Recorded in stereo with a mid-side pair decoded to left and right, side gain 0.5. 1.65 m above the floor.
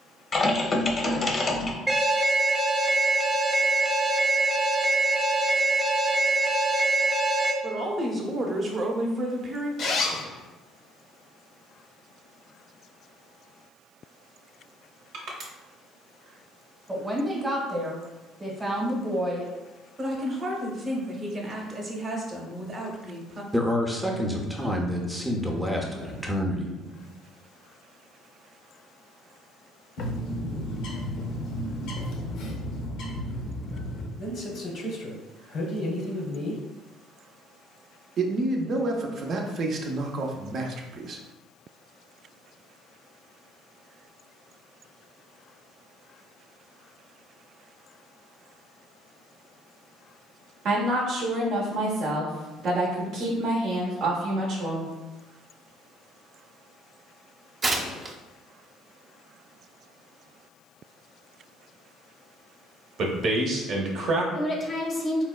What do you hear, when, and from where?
0.3 s typing on a keyboard: 35° left, 0.7 m
1.9 s an alarm: 25° right, 0.7 m
7.6 s a woman speaking: 40° right, 0.8 m
9.8 s a zipper: 60° left, 0.7 m
15.1 s crushing: 70° right, 0.8 m
16.9 s a woman speaking: 25° right, 1.0 m
20.0 s a woman speaking: 40° right, 0.9 m
23.5 s a man speaking: 10° right, 0.6 m
30.0 s a bird: 70° left, 0.7 m
34.2 s a man speaking: 65° left, 0.8 m
38.2 s a man speaking: 55° right, 0.6 m
50.6 s a woman speaking: 65° right, 0.7 m
57.6 s tearing paper: 35° right, 0.7 m
63.0 s a man speaking: 60° right, 0.8 m
64.3 s a woman speaking: 30° left, 0.6 m